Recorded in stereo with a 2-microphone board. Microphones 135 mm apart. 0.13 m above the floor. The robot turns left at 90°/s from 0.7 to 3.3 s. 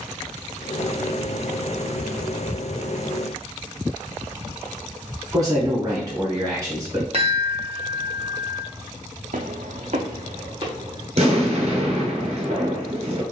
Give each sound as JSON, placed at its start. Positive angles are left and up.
{"t": 5.3, "sound": "a man speaking", "side_deg": -30, "distance_m": 1.2}
{"t": 7.1, "sound": "a chime", "side_deg": -45, "distance_m": 0.8}
{"t": 9.3, "sound": "footsteps", "side_deg": -85, "distance_m": 0.6}
{"t": 11.2, "sound": "an explosion", "side_deg": -50, "distance_m": 0.9}